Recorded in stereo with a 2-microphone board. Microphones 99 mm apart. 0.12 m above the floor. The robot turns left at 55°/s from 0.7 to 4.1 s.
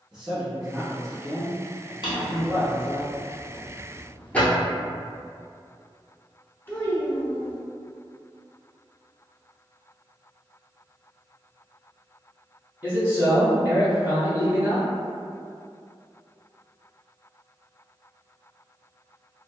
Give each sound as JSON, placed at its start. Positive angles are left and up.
{"t": 0.1, "sound": "a man speaking", "side_deg": 0, "distance_m": 1.0}
{"t": 2.0, "sound": "a drawer", "side_deg": 45, "distance_m": 1.0}
{"t": 6.7, "sound": "a child speaking", "side_deg": 20, "distance_m": 0.8}
{"t": 12.8, "sound": "a man speaking", "side_deg": -20, "distance_m": 1.4}